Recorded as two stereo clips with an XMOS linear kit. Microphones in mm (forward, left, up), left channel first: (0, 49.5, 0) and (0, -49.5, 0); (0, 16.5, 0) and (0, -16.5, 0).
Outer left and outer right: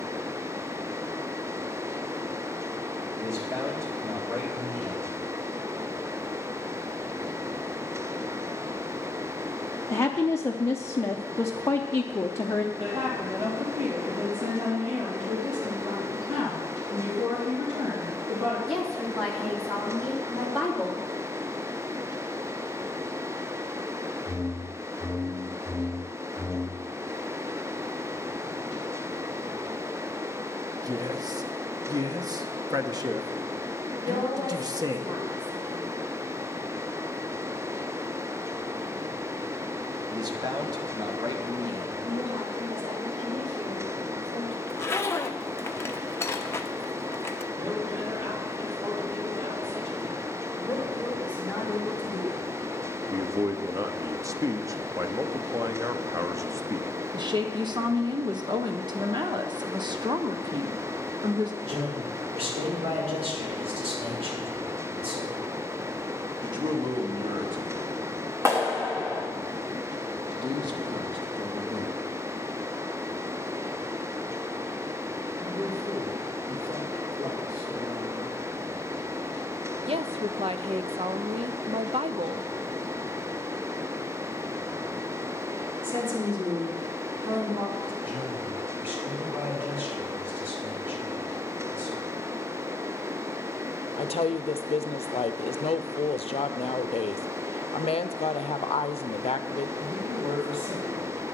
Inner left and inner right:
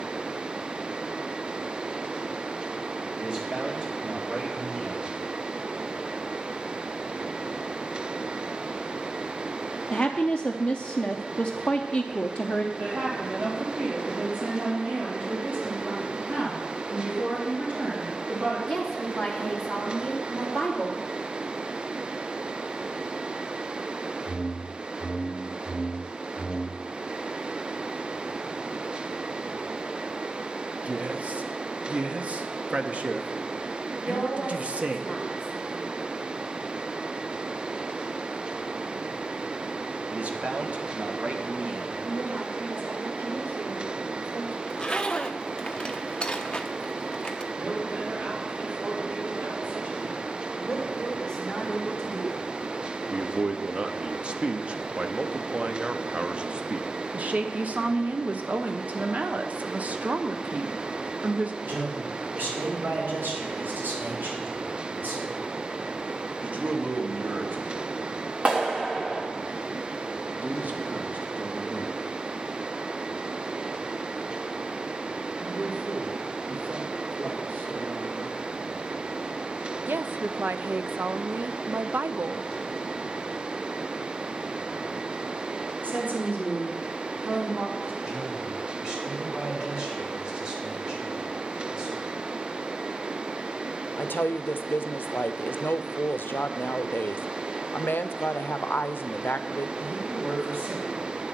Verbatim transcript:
It is found in our great unknown. The happiness of Miss Smith was quite equal to her. It happened that Uncle Peter had sent on an errand to a distant part of the town, and before he returned, the butter. Yes, replied Hay solemnly, my Bible. Yes, yes, cried the sheriff. And what did you say? It is found in our great unknown. We avoid monotony of speech by multiplying our powers of speech. The shape you saw me in was owing to the malice of a stronger king, from whose children, restrained by a gesture, is dismayed children. So, you drew a little nerve. Jesus Christ, over here. Yes, replied Hay solemnly, my Bible. Sense in his room, Helen walked to Joan, restrained by a gesture is dismayed children. I tell you, this business life is no fool's job nowadays. A man's got to have eyes in the back of it. Word for simple.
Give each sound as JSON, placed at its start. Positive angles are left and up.
{"t": 3.2, "sound": "a man speaking", "side_deg": -35, "distance_m": 3.0}
{"t": 9.9, "sound": "a woman speaking", "side_deg": 25, "distance_m": 0.6}
{"t": 12.8, "sound": "a woman speaking", "side_deg": -50, "distance_m": 3.5}
{"t": 18.7, "sound": "a woman speaking", "side_deg": 0, "distance_m": 3.0}
{"t": 24.3, "sound": "a whoosh", "side_deg": 0, "distance_m": 1.4}
{"t": 30.8, "sound": "a man speaking", "side_deg": -40, "distance_m": 1.0}
{"t": 34.0, "sound": "a woman speaking", "side_deg": -45, "distance_m": 5.0}
{"t": 40.1, "sound": "a man speaking", "side_deg": -40, "distance_m": 1.6}
{"t": 42.0, "sound": "a woman speaking", "side_deg": -85, "distance_m": 4.5}
{"t": 44.7, "sound": "a zipper", "side_deg": 25, "distance_m": 0.8}
{"t": 47.5, "sound": "a woman speaking", "side_deg": -40, "distance_m": 6.0}
{"t": 50.6, "sound": "a woman speaking", "side_deg": 20, "distance_m": 2.5}
{"t": 53.1, "sound": "a man speaking", "side_deg": -30, "distance_m": 0.8}
{"t": 57.1, "sound": "a woman speaking", "side_deg": -45, "distance_m": 1.1}
{"t": 61.6, "sound": "a man speaking", "side_deg": -75, "distance_m": 5.5}
{"t": 66.4, "sound": "a man speaking", "side_deg": -50, "distance_m": 1.7}
{"t": 68.5, "sound": "a clap", "side_deg": -30, "distance_m": 2.0}
{"t": 70.3, "sound": "a man speaking", "side_deg": -50, "distance_m": 1.9}
{"t": 75.4, "sound": "a man speaking", "side_deg": -60, "distance_m": 3.0}
{"t": 79.9, "sound": "a woman speaking", "side_deg": -70, "distance_m": 0.5}
{"t": 85.8, "sound": "a woman speaking", "side_deg": -55, "distance_m": 3.5}
{"t": 88.0, "sound": "a man speaking", "side_deg": -20, "distance_m": 4.5}
{"t": 94.0, "sound": "a woman speaking", "side_deg": 75, "distance_m": 0.6}
{"t": 99.8, "sound": "a man speaking", "side_deg": -70, "distance_m": 6.5}